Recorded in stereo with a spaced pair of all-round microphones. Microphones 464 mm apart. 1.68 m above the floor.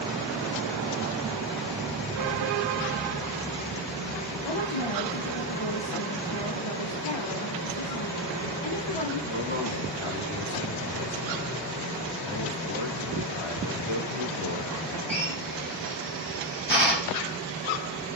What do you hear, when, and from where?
4.5 s a woman speaking: 80° left, 2 m
9.3 s a man speaking: 80° left, 2 m
15.1 s a drill: 60° right (ahead or behind), 3 m